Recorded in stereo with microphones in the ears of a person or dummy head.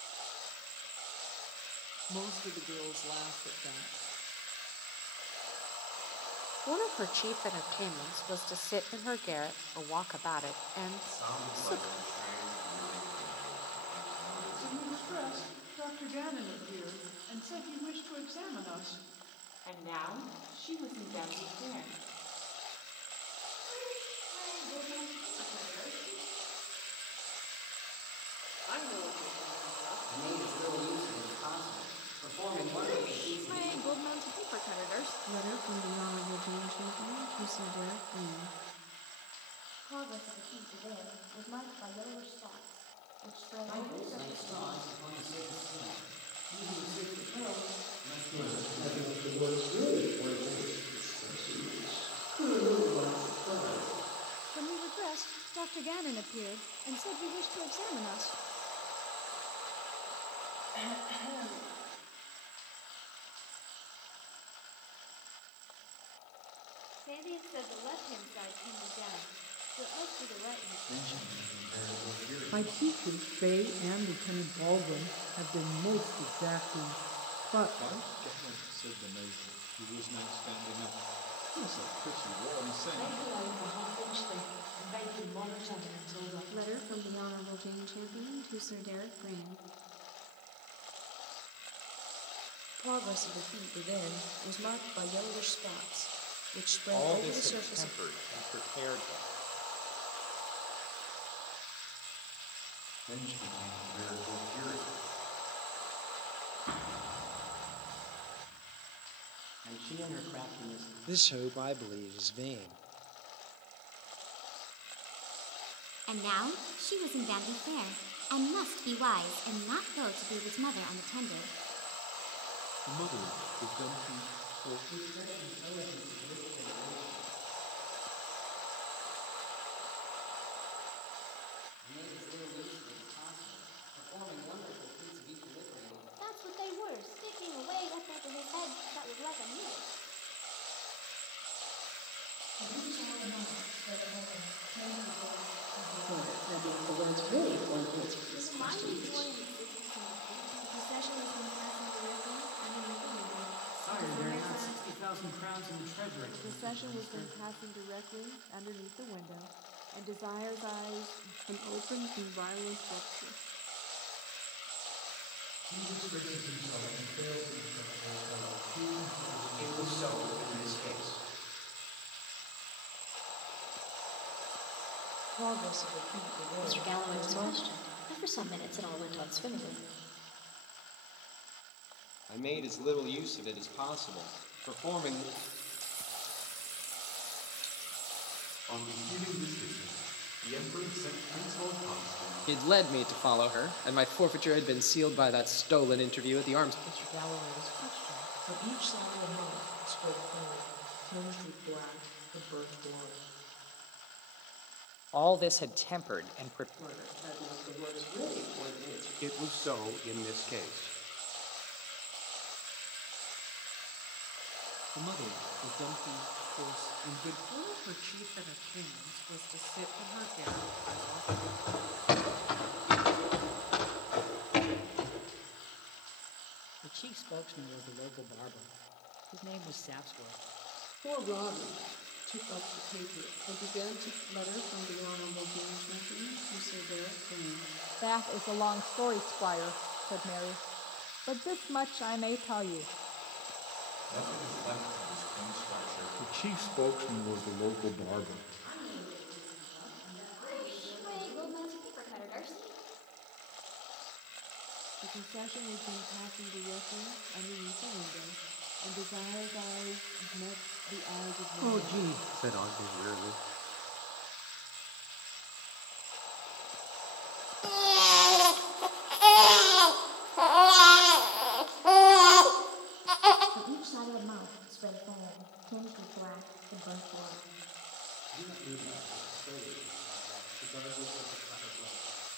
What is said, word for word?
Most of the girls laughed at that. One of her chief entertainments was to sit in her garret or walk about it and sook. In distress, Doctor Gannon appeared and said he wished to examine us. And now she was in Debbie's den. I know what you're talking about. The name is Little Lucy is constant, performing wonderful feats. My gold mounted paper creditors. Letter from the Honorable Jane Champion to Sir Derek Green. Progress of the heat today was marked by yellowish spots, which spread over the surface upon the surface skin. Using the surface pearls, must be the words really pointing. When we were dressed, Doctor Gannon appeared and said he wished to examine us. Sandian said the left-hand side tumbled down, so it must be the right-hand side. My teachers, Faye and Lieutenant Baldwin, have been most exacting, but... Why? Said the Major, who was now standing up. It's a pretty warm scent. I allowed a half-inch thick and baked in monitor until the... Letter from the Honorable Jane Champion to Sir Derek Green. Progress of the feet within was marked by yellowish spots, which spread all over the surface. All this had tempered and prepared them. Then she became a veritable fury. And she and her craftiness. This hope, I believe, is vain. And now she was in Dandy Fair, and must be wise and not go to be with mother on the tender. The mother was done to That's what they were, sticking away up over his head that was like a needle. The words really want to answer this question. Sire, there are now sixty thousand crowns in the treasury. The session has been passing directly underneath the window, and desires eyes an open and violent rupture. He disgraces himself and fails to instruct his fellow. It was so in this case. Progress of the feet within. Mister Galloway was questioned, and for some minutes it all went on swimmingly. I made as little use of it as possible, performing... On receiving this visit, the Emperor sent Prince Lord Constantine. It led me to follow her, and my forfeiture had been sealed by that stolen interview at the arms... Mister Galloway was questioned, but each side of the mouth spread forward, tinged with black, the burnt blood. All this had tempered and prepared. It was so in this case. The mother was dumping course in good. One of her chief entertainments was to sit in her garret and The chief spokesman was the local barber. His name was Sapsworth. Poor Robin took up the paper and began to letter from the Honorable Jane Champion to Sir Derek Green. That is a long story, Squire, said Mary. But this much I may tell you. Nothing is left of this clean structure. The chief spokesman was the local barber. The concession was being passing directly underneath the window, and Desire's eyes met the eyes of Mary. Oh, gee, said Ogden wearily.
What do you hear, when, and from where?
2.1 s a woman speaking: 5° right (ahead or behind), 0.9 m; by 4.0 s 55° right (ahead or behind), 1.4 m
6.7 s a woman speaking: 20° left (ahead or behind), 0.5 m
11.0 s a man speaking: 90° right, 7.5 m
14.6 s a woman speaking: 20° right (ahead or behind), 3.5 m
19.6 s a woman speaking: 30° left (ahead or behind), 3.5 m
21.3 s dripping: 30° right (ahead or behind), 7.5 m
23.6 s a woman speaking: 5° right (ahead or behind), 9.5 m
28.7 s a woman speaking: 45° left (ahead or behind), 3 m
30.1 s a man speaking: 20° right (ahead or behind), 5.5 m
32.8 s a woman speaking: 70° left (ahead or behind), 1.0 m
35.3 s a woman speaking: 65° right (ahead or behind), 1.0 m
39.9 s a woman speaking: 15° left (ahead or behind), 2.5 m
43.7 s a man speaking: 20° right (ahead or behind), 7.5 m
48.3 s a woman speaking: 45° right (ahead or behind), 5 m
54.5 s a woman speaking: 25° left (ahead or behind), 0.7 m
60.7 s throat clearing: 15° left (ahead or behind), 4 m
67.1 s a woman speaking: 55° left (ahead or behind), 1.9 m
70.9 s a man speaking: 80° right, 9.5 m
72.5 s a woman speaking: 55° right (ahead or behind), 0.8 m
77.8 s a man speaking: 50° right (ahead or behind), 1.9 m
83.0 s a woman speaking: 5° right (ahead or behind), 5.5 m
86.5 s a woman speaking: 75° right (ahead or behind), 2.0 m
92.8 s a woman speaking: 55° right (ahead or behind), 1.4 m
96.9 s a man speaking: 40° left (ahead or behind), 1.2 m
103.1 s a man speaking: 25° left (ahead or behind), 4 m
106.7 s an explosion: 60° right (ahead or behind), 3 m
109.6 s a man speaking: 15° right (ahead or behind), 3 m
111.1 s a man speaking: 35° right (ahead or behind), 0.5 m
116.1 s a woman speaking: 80° right, 0.8 m
122.9 s a man speaking: 70° left (ahead or behind), 1.5 m
124.9 s a man speaking: 65° right (ahead or behind), 8.5 m
131.8 s a man speaking: 35° right (ahead or behind), 8.5 m
136.2 s a woman speaking: 35° left (ahead or behind), 1.4 m
142.6 s a woman speaking: 40° right (ahead or behind), 10 m
146.1 s a woman speaking: 60° right (ahead or behind), 3.5 m
148.3 s a woman speaking: 40° left (ahead or behind), 3.5 m
150.6 s a woman speaking: 75° right (ahead or behind), 4 m
153.7 s a man speaking: 65° left (ahead or behind), 3 m
156.3 s a woman speaking: 30° right (ahead or behind), 0.8 m
161.5 s a woman speaking: 55° right (ahead or behind), 0.6 m
165.7 s a man speaking: 75° right (ahead or behind), 7.5 m
169.6 s a man speaking: centre (ahead or behind), 8.5 m
175.3 s a woman speaking: 25° right (ahead or behind), 2.5 m
176.6 s a woman speaking: 35° left (ahead or behind), 3 m
182.3 s a man speaking: 35° left (ahead or behind), 1.6 m
185.3 s a running tap: 20° right (ahead or behind), 1.6 m
188.7 s a man speaking: 25° left (ahead or behind), 5.5 m
192.5 s a man speaking: 55° left (ahead or behind), 0.8 m
196.8 s a woman speaking: 35° left (ahead or behind), 1.4 m
198.5 s a woman speaking: 80° right, 3 m
205.1 s a man speaking: 25° left (ahead or behind), 0.6 m
206.8 s a woman speaking: 5° left (ahead or behind), 4.5 m
209.2 s a man speaking: 15° right (ahead or behind), 0.8 m
214.9 s a man speaking: 70° right (ahead or behind), 1.1 m
217.5 s a woman speaking: 50° right (ahead or behind), 1.1 m
220.5 s running footsteps: 10° left (ahead or behind), 2 m; by 225.2 s 45° left (ahead or behind), 4 m
226.8 s a man speaking: 50° left (ahead or behind), 1.3 m
231.0 s a woman speaking: 25° left (ahead or behind), 1.7 m
234.3 s a woman speaking: 60° left (ahead or behind), 2.5 m
238.0 s a woman speaking: 30° left (ahead or behind), 0.5 m
244.1 s a man speaking: 40° right (ahead or behind), 9 m
246.2 s a man speaking: 60° left (ahead or behind), 1.4 m
248.6 s a woman speaking: 55° right (ahead or behind), 7.5 m
250.4 s a woman speaking: 35° left (ahead or behind), 4 m
255.0 s a woman speaking: 30° right (ahead or behind), 0.9 m
261.6 s a man speaking: 75° right (ahead or behind), 0.6 m
267.6 s a baby crying: centre (ahead or behind), 0.9 m
273.6 s a woman speaking: 65° right (ahead or behind), 1.9 m
278.3 s a man speaking: 25° right (ahead or behind), 3.5 m